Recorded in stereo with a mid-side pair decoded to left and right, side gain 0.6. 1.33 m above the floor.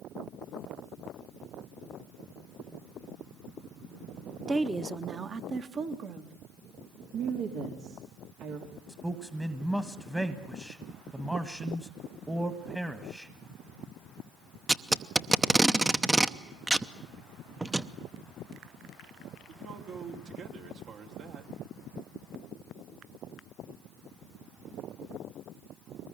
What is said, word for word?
Dahlias are now at their full growth. Merely this, I... Spokesmen must vanquish the Martians or perish. We can all go together as far as that.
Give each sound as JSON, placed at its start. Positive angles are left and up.
{"t": 4.5, "sound": "a woman speaking", "azimuth_deg": -15, "distance_m": 1.3}
{"t": 7.1, "sound": "a woman speaking", "azimuth_deg": -65, "distance_m": 3.0}
{"t": 8.9, "sound": "a man speaking", "azimuth_deg": -5, "distance_m": 1.7}
{"t": 14.7, "sound": "tape being pulled", "azimuth_deg": -10, "distance_m": 0.9}
{"t": 19.5, "sound": "a man speaking", "azimuth_deg": -55, "distance_m": 3.0}